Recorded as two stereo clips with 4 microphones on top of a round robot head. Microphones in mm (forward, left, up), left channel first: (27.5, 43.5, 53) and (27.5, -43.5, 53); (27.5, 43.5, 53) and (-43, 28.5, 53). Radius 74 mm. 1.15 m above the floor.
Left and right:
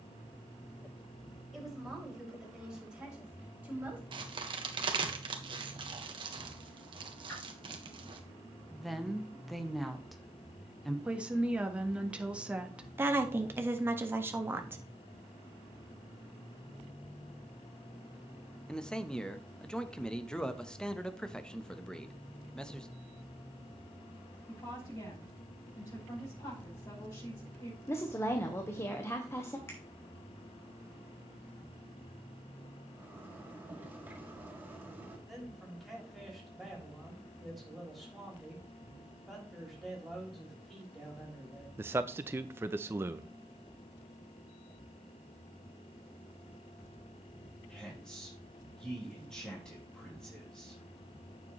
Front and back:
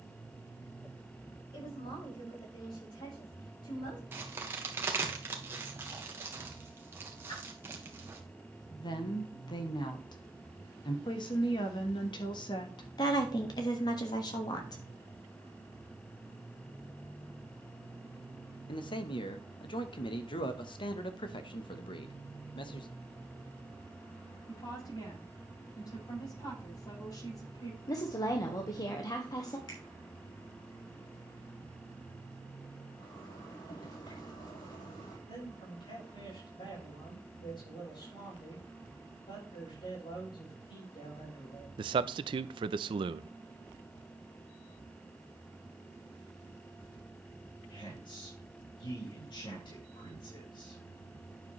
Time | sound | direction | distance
1.5 | a woman speaking | straight ahead | 6 m
4.1 | a crack | 110° right | 1.5 m
7.3 | a whoosh | 25° left | 4.5 m
8.7 | a woman speaking | straight ahead | 1.6 m
11.1 | a woman speaking | 10° right | 1.5 m
13.0 | a woman speaking | 25° right | 1.6 m
18.7 | a man speaking | 10° left | 1.1 m
24.5 | a woman speaking | 35° left | 6 m
27.9 | a woman speaking | 35° left | 1.2 m
29.7 | a finger snap | 30° left | 4.5 m
33.0 | a zipper | 20° right | 6 m
35.3 | a man speaking | straight ahead | 6.5 m
41.8 | a man speaking | 160° right | 0.5 m
47.7 | a woman speaking | 10° left | 4 m